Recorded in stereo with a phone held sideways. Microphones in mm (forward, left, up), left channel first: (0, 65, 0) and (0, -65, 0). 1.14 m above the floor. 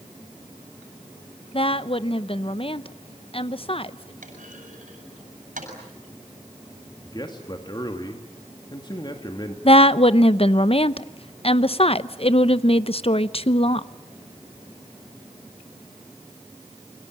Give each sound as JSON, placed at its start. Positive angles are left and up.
{"t": 1.5, "sound": "a woman speaking", "side_deg": 45, "distance_m": 0.9}
{"t": 4.2, "sound": "a clunk", "side_deg": -90, "distance_m": 8.5}
{"t": 7.0, "sound": "a man speaking", "side_deg": 35, "distance_m": 2.0}
{"t": 9.7, "sound": "a woman speaking", "side_deg": 50, "distance_m": 0.8}